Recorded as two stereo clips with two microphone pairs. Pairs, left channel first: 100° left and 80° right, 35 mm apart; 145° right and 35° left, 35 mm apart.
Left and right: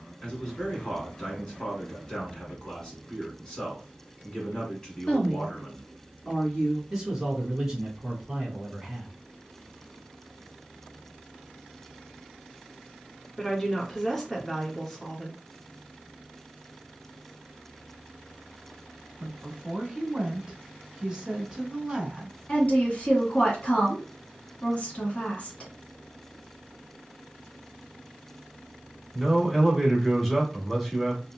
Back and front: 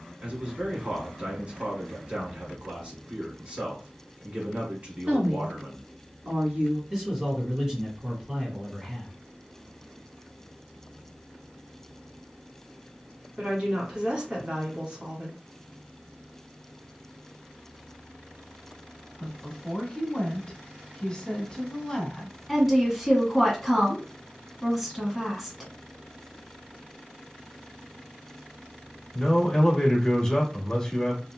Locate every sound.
0.2 s a man speaking: 40° left, 1.8 m
5.1 s a woman speaking: 45° left, 2.0 m
6.9 s a man speaking: 15° right, 1.4 m
13.4 s a woman speaking: 15° left, 1.6 m
19.2 s a woman speaking: 125° right, 1.1 m
22.5 s a woman speaking: 120° left, 1.2 m
29.1 s a man speaking: 170° left, 1.1 m